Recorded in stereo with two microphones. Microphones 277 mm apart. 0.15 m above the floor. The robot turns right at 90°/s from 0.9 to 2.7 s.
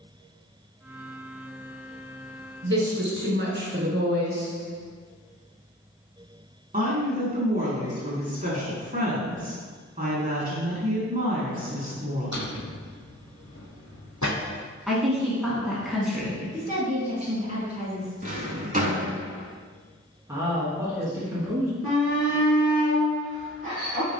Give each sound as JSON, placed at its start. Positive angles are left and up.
{"t": 2.6, "sound": "a woman speaking", "side_deg": -45, "distance_m": 1.4}
{"t": 6.7, "sound": "a woman speaking", "side_deg": -30, "distance_m": 1.2}
{"t": 12.3, "sound": "a drawer", "side_deg": 80, "distance_m": 1.5}
{"t": 14.9, "sound": "a woman speaking", "side_deg": 0, "distance_m": 1.3}
{"t": 16.5, "sound": "a woman speaking", "side_deg": -25, "distance_m": 1.2}
{"t": 18.2, "sound": "a drawer", "side_deg": -25, "distance_m": 0.9}
{"t": 20.3, "sound": "a man speaking", "side_deg": -10, "distance_m": 1.6}
{"t": 21.8, "sound": "a shout", "side_deg": 50, "distance_m": 1.6}